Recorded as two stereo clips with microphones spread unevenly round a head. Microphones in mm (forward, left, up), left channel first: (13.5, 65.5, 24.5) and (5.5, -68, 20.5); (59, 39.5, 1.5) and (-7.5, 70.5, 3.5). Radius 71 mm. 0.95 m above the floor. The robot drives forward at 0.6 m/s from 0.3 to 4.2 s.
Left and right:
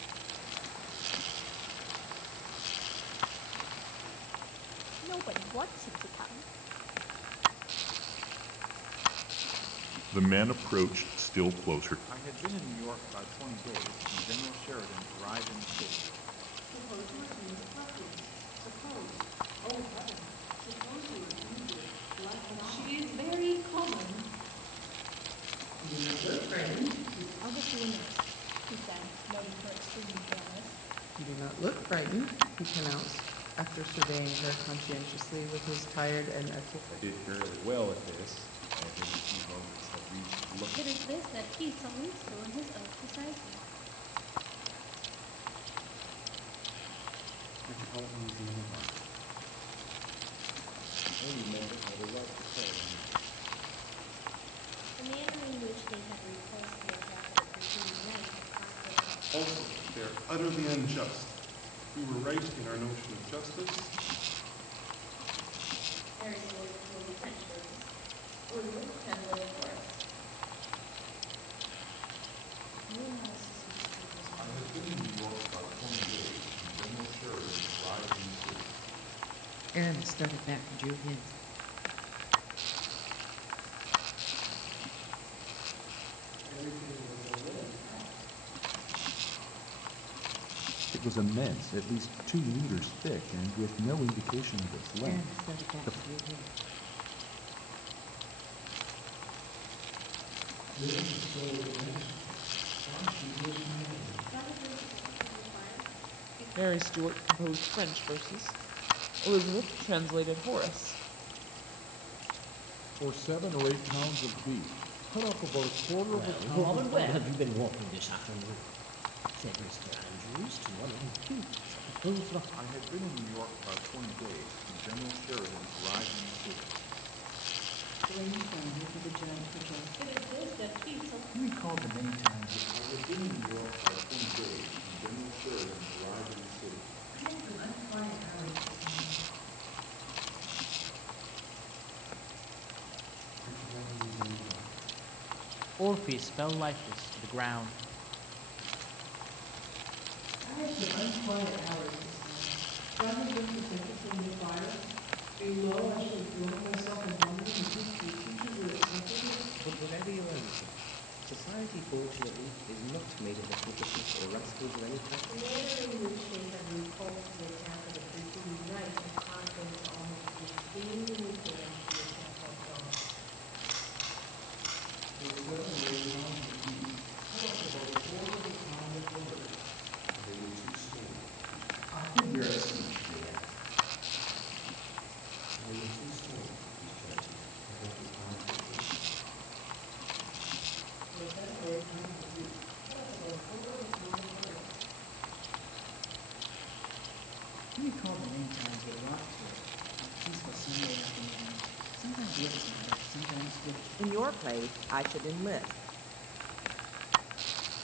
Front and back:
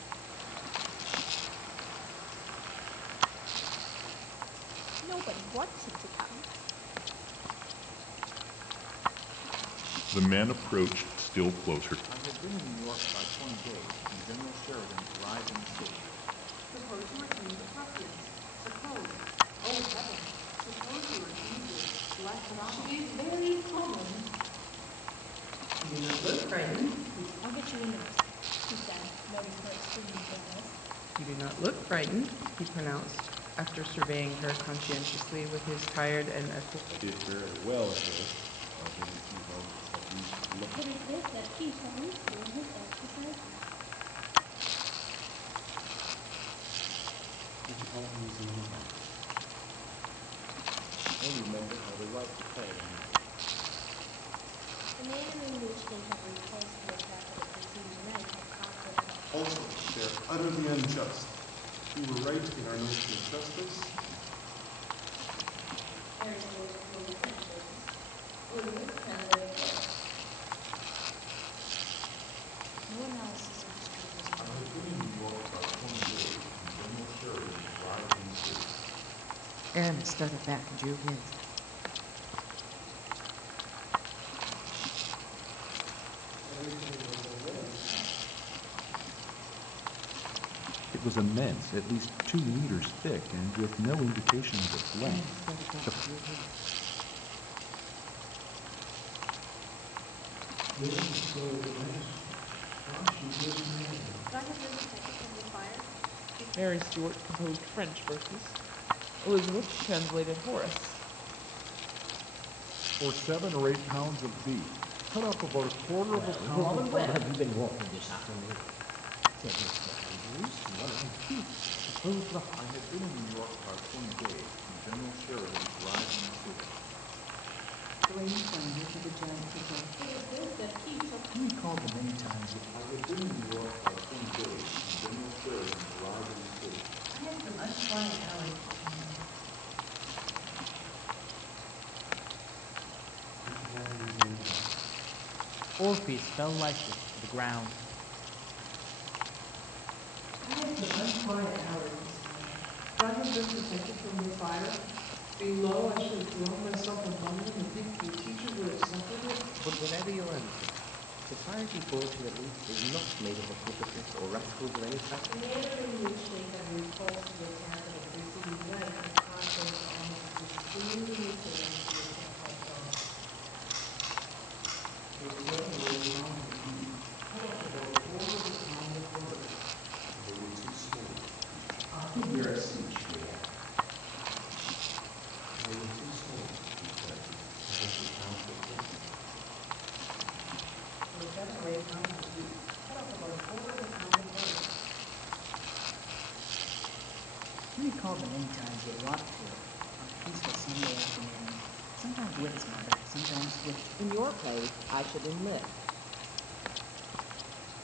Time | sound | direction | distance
5.0 | a woman speaking | 145° left | 0.5 m
10.1 | a man speaking | 50° right | 0.5 m
12.1 | a man speaking | 15° right | 1.1 m
16.7 | a woman speaking | 35° left | 3 m
22.5 | a woman speaking | 45° right | 2 m
25.8 | a woman speaking | 95° left | 4.5 m
27.4 | a woman speaking | 35° right | 1.3 m
31.2 | a woman speaking | 35° left | 1.0 m
36.9 | a man speaking | 155° right | 1.2 m
40.8 | a woman speaking | straight behind | 1.5 m
47.7 | a man speaking | 165° left | 1.6 m
51.2 | a man speaking | 120° left | 1.2 m
55.0 | a woman speaking | 130° left | 1.4 m
59.3 | a man speaking | 5° left | 2.5 m
66.2 | a woman speaking | 5° right | 4.5 m
72.9 | a woman speaking | 60° left | 1.8 m
74.3 | a man speaking | 35° right | 2.5 m
79.7 | a woman speaking | 110° left | 0.8 m
86.5 | a man speaking | 150° right | 3 m
90.9 | a man speaking | 25° left | 0.7 m
95.0 | a woman speaking | 165° right | 0.7 m
100.8 | a man speaking | 145° left | 8 m
104.3 | a woman speaking | 60° left | 3 m
106.6 | a woman speaking | 130° right | 0.5 m
113.0 | a man speaking | 110° left | 0.9 m
116.1 | a man speaking | 105° right | 0.8 m
122.5 | a man speaking | 35° right | 1.2 m
128.1 | a woman speaking | 135° left | 1.7 m
130.0 | a woman speaking | 50° right | 2 m
131.3 | a man speaking | 10° left | 1.8 m
132.7 | a man speaking | 55° right | 1.9 m
137.1 | a woman speaking | 85° left | 5.5 m
143.4 | a man speaking | 145° left | 9.5 m
145.8 | a man speaking | 5° right | 0.6 m
150.4 | a woman speaking | 150° left | 9.5 m
153.0 | a woman speaking | 60° left | 3 m
159.6 | a man speaking | 90° left | 1.4 m
165.3 | a woman speaking | 5° left | 3.5 m
171.9 | scissors | 170° left | 3.5 m
175.2 | a man speaking | 160° left | 8.5 m
180.2 | a man speaking | 120° left | 3 m
181.9 | a man speaking | 160° left | 8.5 m
185.6 | a man speaking | 45° left | 3.5 m
191.1 | a man speaking | 50° left | 7 m
197.8 | a man speaking | 100° left | 1.6 m
204.0 | a woman speaking | 160° right | 0.7 m